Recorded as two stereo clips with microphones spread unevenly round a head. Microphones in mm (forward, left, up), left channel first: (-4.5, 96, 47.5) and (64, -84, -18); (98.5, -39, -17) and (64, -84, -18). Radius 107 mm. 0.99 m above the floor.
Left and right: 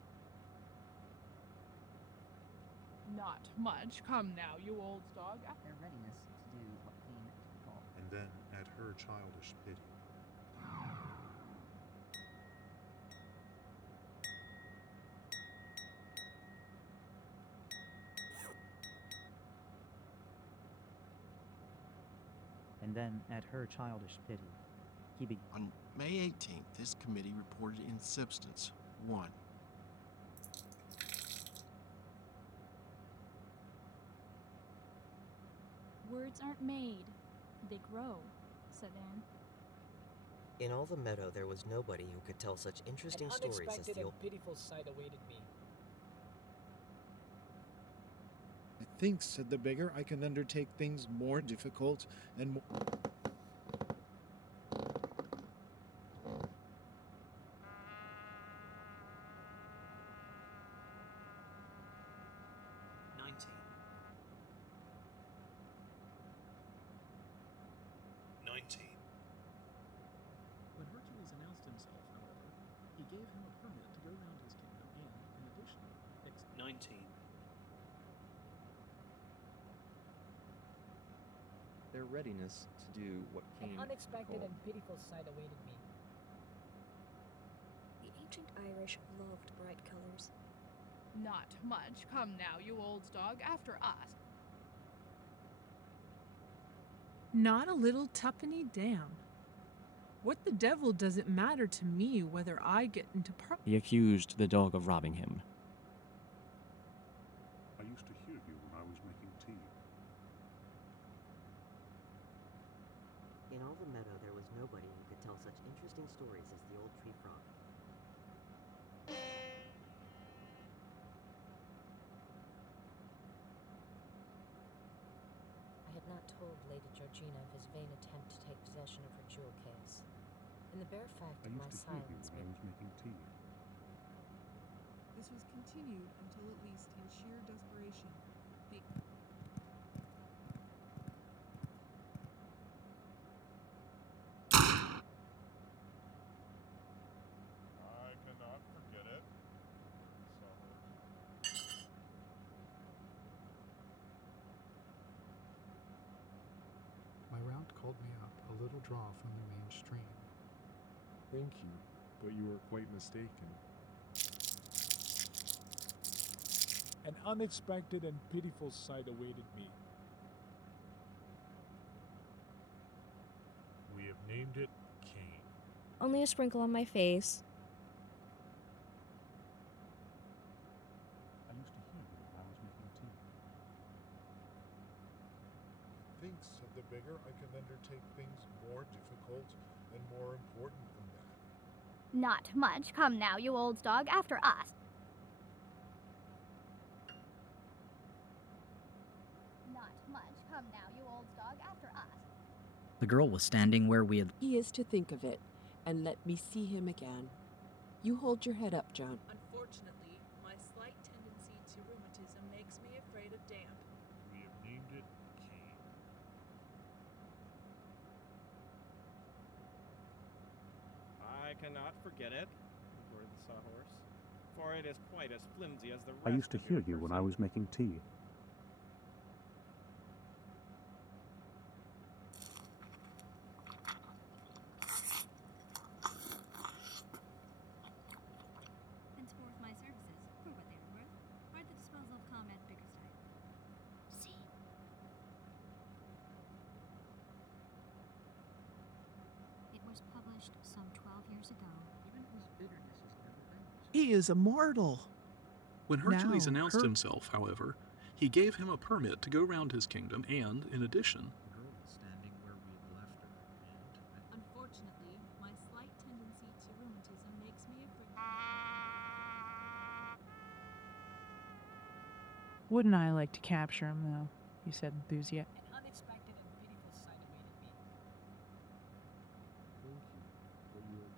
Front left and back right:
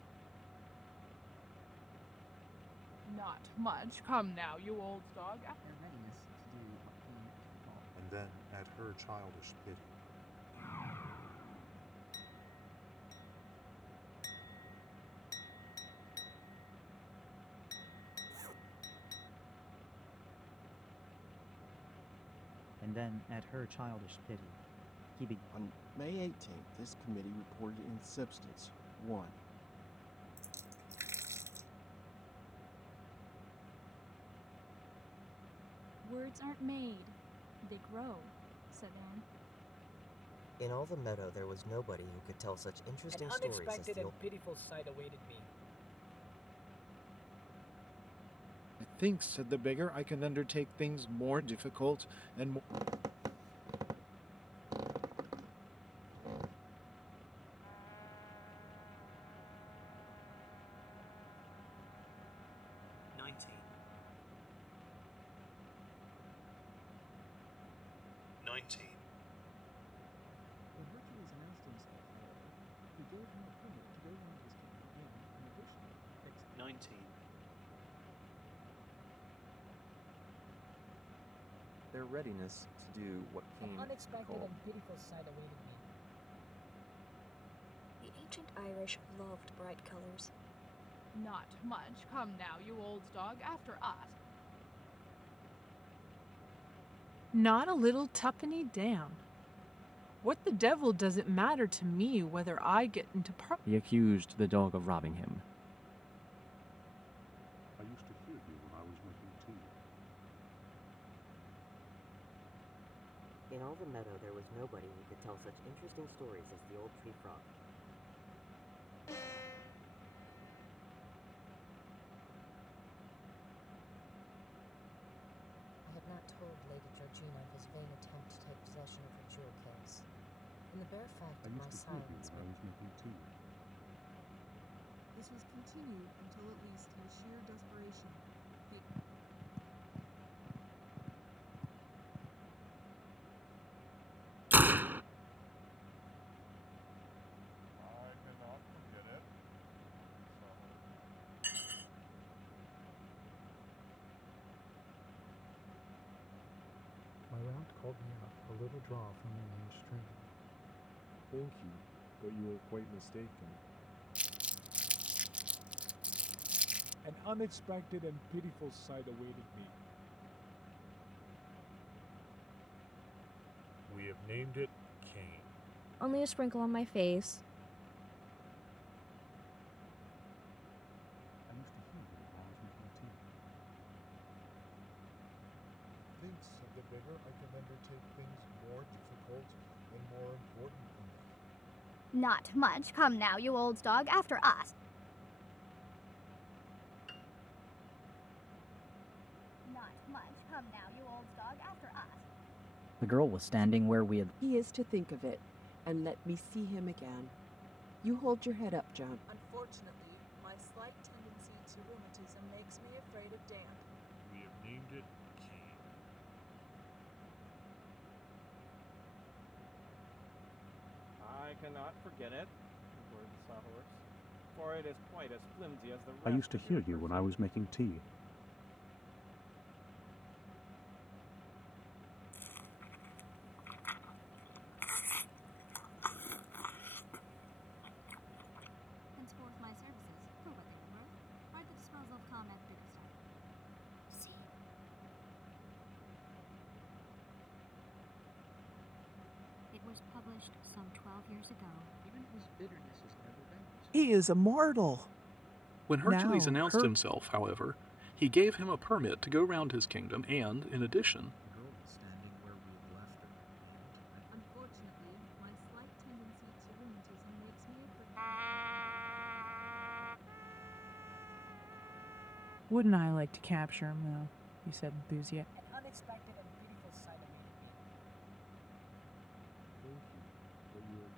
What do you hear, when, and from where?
3.1 s a woman speaking: 145° right; by 5.5 s straight ahead
5.6 s a man speaking: 145° right
8.0 s a man speaking: 110° right
10.5 s a whoosh: 10° left
12.1 s a clink: 65° left
18.3 s a zipper: 140° right
22.8 s a man speaking: 95° right
25.5 s a man speaking: 125° left
30.4 s a splash: 90° right
36.0 s a woman speaking: 130° right
40.6 s a man speaking: 70° left
43.1 s a man speaking: 5° right
48.8 s a man speaking: 70° right
52.7 s a squeak: 145° right
57.6 s a trumpet: 110° left
63.1 s a man speaking: 5° left
68.4 s a man speaking: 20° right
70.8 s a man speaking: straight behind
76.5 s a man speaking: straight behind
81.9 s a man speaking: 100° right
83.6 s a man speaking: 150° right
88.0 s a woman speaking: 25° right
91.1 s a woman speaking: 110° left
97.3 s a woman speaking: 55° right
103.7 s a man speaking: 175° left
107.8 s a man speaking: 160° left
113.5 s a man speaking: 75° right
119.1 s a violin: 35° left
125.9 s a woman speaking: 45° left
131.4 s a man speaking: 120° right
135.2 s a woman speaking: 130° right
138.9 s tapping: 150° left
144.5 s a gunshot: 75° right
147.8 s a man speaking: 175° left
151.4 s dishes clattering: 75° right
157.3 s a man speaking: 115° left
161.3 s a man speaking: 105° left
164.2 s crumpling: 60° right
167.0 s a man speaking: 175° right
173.9 s a man speaking: 75° right
176.0 s a woman speaking: 170° left
181.5 s a man speaking: 50° left
186.0 s a man speaking: 165° right
192.1 s a woman speaking: 5° left
197.1 s a piano: 40° right
199.7 s a woman speaking: 10° left
203.0 s a man speaking: 155° left
204.4 s a woman speaking: 175° right
209.3 s a woman speaking: 120° right
214.2 s a man speaking: 30° right
221.2 s a man speaking: 170° left
226.2 s a man speaking: 30° left
232.3 s chewing: 5° left
239.2 s a woman speaking: 125° right
244.1 s whispering: 20° left
249.7 s a woman speaking: 65° right
252.0 s a man speaking: 50° right
253.9 s a woman speaking: 80° right
255.9 s a man speaking: 65° right
261.4 s a man speaking: 110° right
264.3 s a woman speaking: straight behind
268.2 s a trumpet: 70° right
270.3 s a trumpet: 85° right
272.7 s a woman speaking: 140° right
275.6 s a man speaking: 95° right
279.8 s a man speaking: 5° right